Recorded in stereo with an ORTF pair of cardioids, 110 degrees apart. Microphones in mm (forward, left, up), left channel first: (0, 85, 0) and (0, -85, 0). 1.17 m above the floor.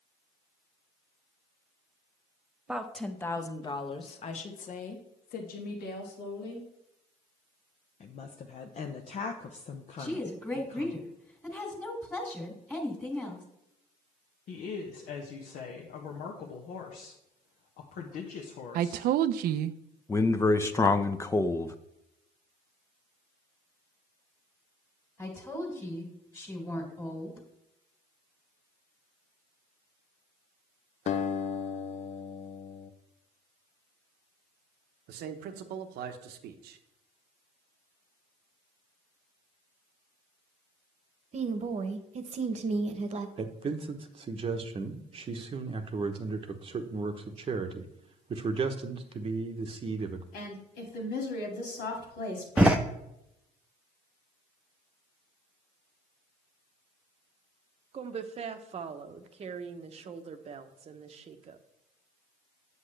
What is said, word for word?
About ten thousand dollars, I should say, said Jimmie Dale slowly. I must have had an attack of some kind. She is a great reader and has no pleasure in anything else. He is, as you say, a remarkable horse, a prodigious horse. I told you. Wind very strong and cold. I told you she weren't old. The same principle applies to speech. Being a boy, it seemed to me it had left... At Vincent's suggestion, she soon afterwards undertook certain works of charity, which were destined to be the seed of a... And if the misery of this soft place... Combeferre followed, carrying the shoulder belts and the shake-up.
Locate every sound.
2.7 s a woman speaking: 5° right, 0.9 m; by 6.7 s 70° left, 2 m
8.0 s a woman speaking: 40° left, 0.7 m
10.0 s a woman speaking: 15° left, 2 m
14.5 s a woman speaking: 65° left, 1.2 m
18.8 s a woman speaking: 65° right, 0.5 m
20.1 s a man speaking: 15° left, 0.6 m
25.2 s a woman speaking: 15° left, 2 m
31.1 s a guitar: 40° left, 0.5 m
35.1 s a man speaking: 70° right, 0.9 m
41.3 s a woman speaking: 40° right, 1.1 m
43.4 s a man speaking: 35° right, 0.9 m
50.3 s a woman speaking: 70° left, 2.5 m
52.6 s a door slam: 10° right, 0.9 m
57.9 s a woman speaking: 40° right, 0.8 m